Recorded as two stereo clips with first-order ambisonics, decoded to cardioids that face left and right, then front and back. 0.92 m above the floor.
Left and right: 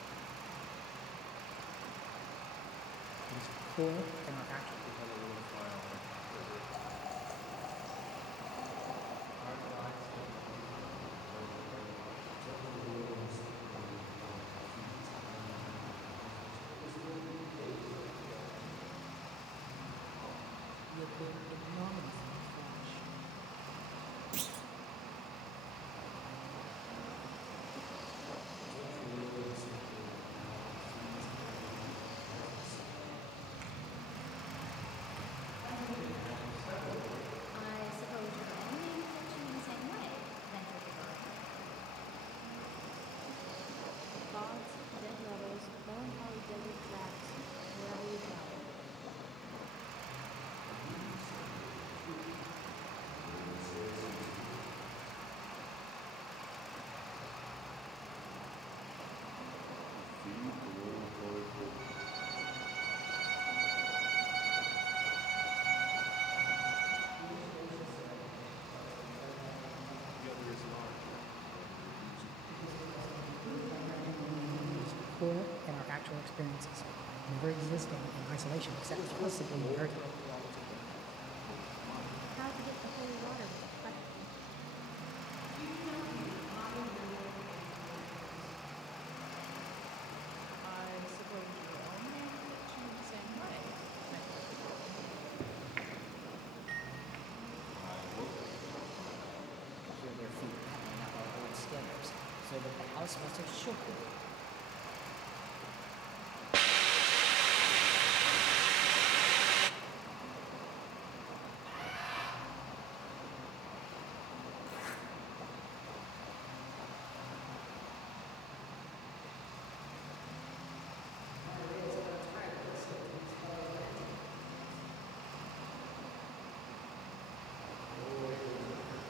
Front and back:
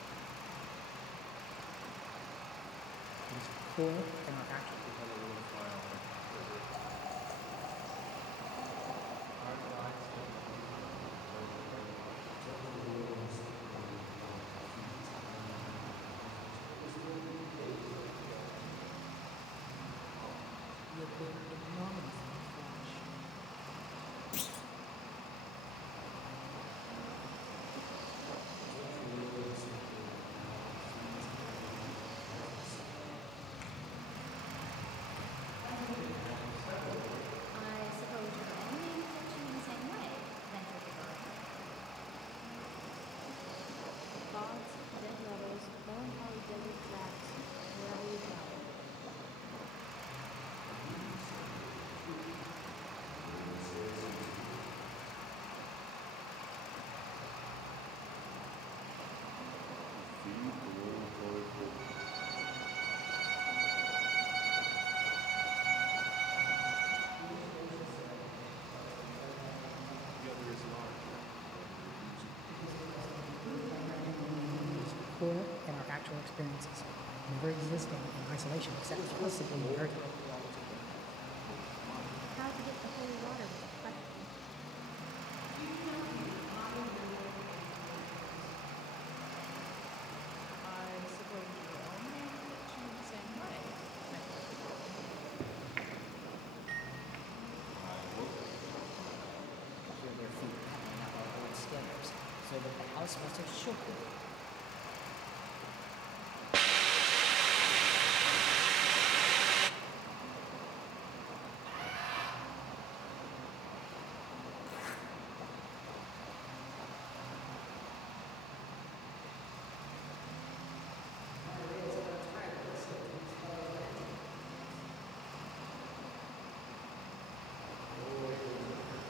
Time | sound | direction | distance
3.3 | a man speaking | 90° left | 0.7 m
4.8 | a man speaking | 65° left | 1.0 m
6.7 | boiling | 50° left | 1.8 m
9.4 | a man speaking | 160° left | 4 m
12.4 | a man speaking | 20° left | 3 m
16.7 | a man speaking | 170° left | 4 m
20.9 | a woman speaking | 80° right | 1.5 m
24.3 | a clunk | 50° right | 0.6 m
28.7 | a man speaking | 45° left | 2.5 m
33.4 | footsteps | 50° right | 3.5 m
35.6 | a man speaking | 45° left | 6.5 m
37.5 | a woman speaking | 120° left | 1.3 m
44.3 | a woman speaking | 20° right | 0.8 m
50.7 | a man speaking | 30° right | 5.5 m
53.0 | a man speaking | 35° left | 6.5 m
60.0 | a man speaking | 155° right | 1.3 m
61.8 | a violin | 135° right | 1.5 m
67.2 | a man speaking | 135° right | 7 m
70.2 | a man speaking | 130° left | 1.6 m
72.5 | a man speaking | 145° right | 8 m
74.8 | a man speaking | 90° right | 0.6 m
78.9 | a man speaking | 60° left | 0.9 m
82.3 | a woman speaking | 140° right | 0.5 m
85.4 | a woman speaking | 30° left | 4 m
90.6 | a woman speaking | 65° right | 1.0 m
95.0 | a microwave | 135° right | 1.5 m
97.8 | a man speaking | 30° left | 2.5 m
99.8 | a man speaking | 20° right | 1.4 m
106.5 | a hiss | 125° right | 0.6 m
111.6 | a scream | 170° right | 4 m
114.7 | a zipper | 50° left | 1.9 m
121.4 | a man speaking | 75° left | 6 m
127.8 | a man speaking | 120° right | 2 m